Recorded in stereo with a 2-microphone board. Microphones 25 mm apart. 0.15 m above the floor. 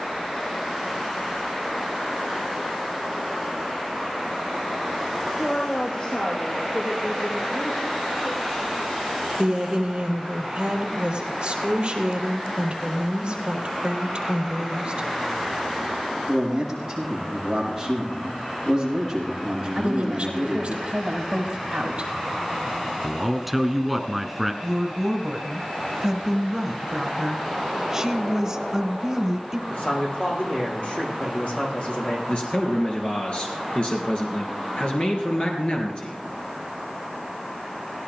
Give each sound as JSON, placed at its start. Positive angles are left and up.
{"t": 5.4, "sound": "a woman speaking", "side_deg": 60, "distance_m": 2.5}
{"t": 9.4, "sound": "a woman speaking", "side_deg": -35, "distance_m": 3.5}
{"t": 16.3, "sound": "a man speaking", "side_deg": 0, "distance_m": 5.5}
{"t": 19.8, "sound": "a woman speaking", "side_deg": -40, "distance_m": 4.5}
{"t": 23.0, "sound": "a man speaking", "side_deg": -5, "distance_m": 1.6}
{"t": 24.6, "sound": "a woman speaking", "side_deg": -25, "distance_m": 1.2}
{"t": 29.7, "sound": "a man speaking", "side_deg": 65, "distance_m": 7.5}
{"t": 32.3, "sound": "a man speaking", "side_deg": 55, "distance_m": 3.0}